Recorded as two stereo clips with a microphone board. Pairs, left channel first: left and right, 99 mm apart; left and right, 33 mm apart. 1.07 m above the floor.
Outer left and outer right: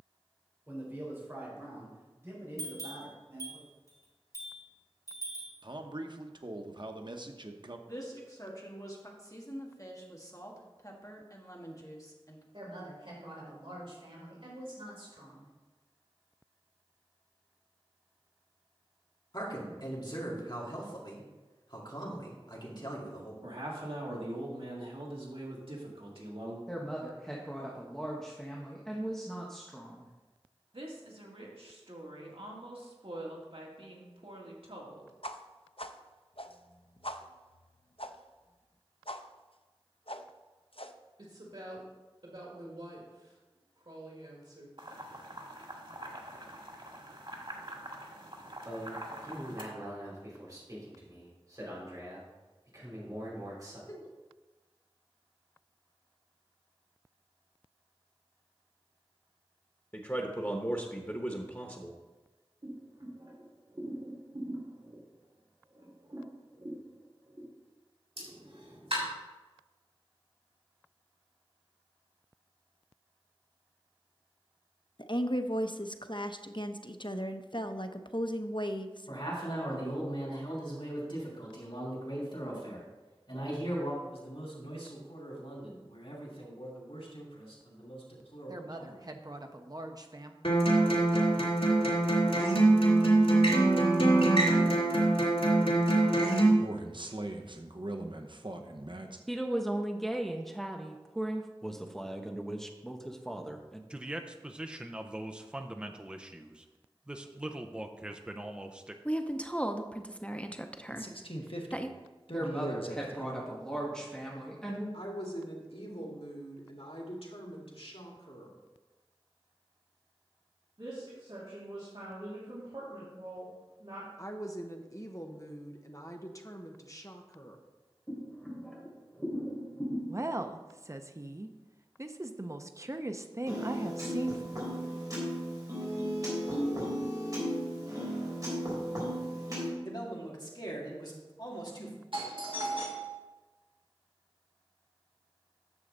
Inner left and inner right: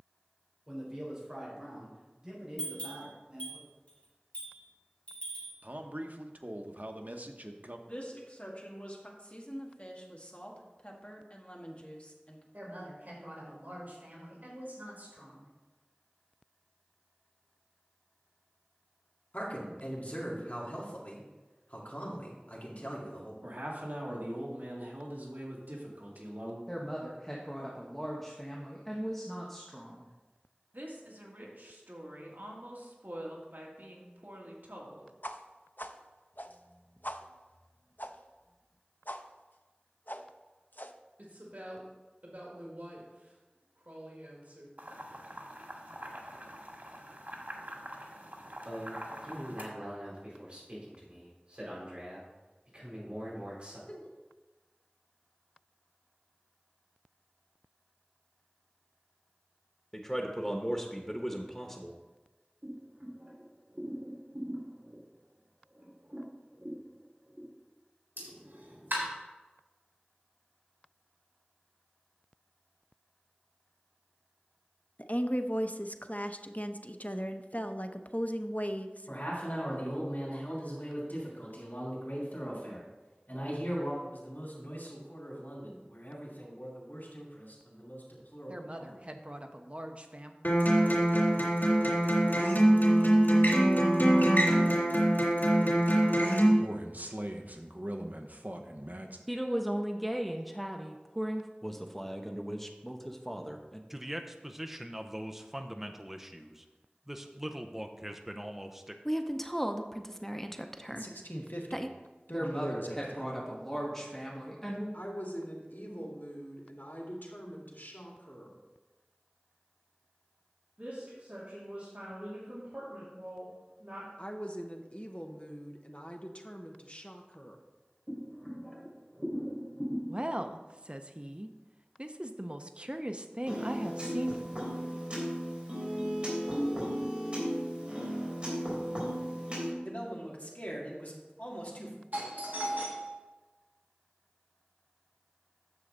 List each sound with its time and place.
0.7 s a man speaking: 20° right (ahead or behind), 3.5 m; by 3.6 s 30° right (ahead or behind), 6 m
2.6 s a bell: 35° left (ahead or behind), 5 m
5.6 s a man speaking: 50° right (ahead or behind), 0.9 m
7.9 s a woman speaking: 35° left (ahead or behind), 1.9 m
9.2 s a woman speaking: 35° left (ahead or behind), 1.6 m
12.5 s a woman speaking: 65° right (ahead or behind), 4.5 m
19.3 s a man speaking: 45° left (ahead or behind), 2.5 m
23.4 s a man speaking: 65° right (ahead or behind), 2.5 m
26.7 s a woman speaking: 5° left (ahead or behind), 1.2 m
30.7 s a woman speaking: 70° right (ahead or behind), 2 m
35.2 s a whoosh: 70° left (ahead or behind), 0.5 m
41.2 s a woman speaking: 65° right (ahead or behind), 1.8 m
44.8 s boiling: 55° right (ahead or behind), 1.5 m
48.6 s a man speaking: 35° right (ahead or behind), 4 m
53.9 s a giggle: 40° left (ahead or behind), 1.2 m
59.9 s a man speaking: 20° left (ahead or behind), 0.8 m
62.6 s boiling: 45° right (ahead or behind), 2.5 m
68.2 s a pop: 80° right, 3.5 m
75.0 s a woman speaking: 50° left (ahead or behind), 0.6 m
79.1 s a man speaking: 60° left (ahead or behind), 3.5 m
84.0 s a man speaking: 70° left (ahead or behind), 2.5 m
88.5 s a woman speaking: 40° right (ahead or behind), 0.8 m
90.4 s a guitar: 75° left (ahead or behind), 2.5 m
96.6 s a man speaking: 55° right (ahead or behind), 0.9 m
99.3 s a woman speaking: centre (ahead or behind), 0.6 m
101.6 s a man speaking: 5° left (ahead or behind), 1.0 m
103.9 s a man speaking: 10° right (ahead or behind), 0.7 m
109.0 s a woman speaking: 10° left (ahead or behind), 0.7 m
110.9 s a man speaking: 65° left (ahead or behind), 1.3 m
112.3 s a woman speaking: 10° left (ahead or behind), 1.8 m
114.9 s a woman speaking: 80° left, 2 m
120.8 s a woman speaking: 55° right (ahead or behind), 2.5 m
124.2 s a woman speaking: 35° left (ahead or behind), 1.0 m
128.1 s boiling: 5° left (ahead or behind), 1.8 m
130.1 s a woman speaking: 30° right (ahead or behind), 0.6 m
133.5 s a piano: 35° right (ahead or behind), 3.5 m
139.8 s a man speaking: 45° left (ahead or behind), 2 m
142.1 s a doorbell: 60° right (ahead or behind), 1.7 m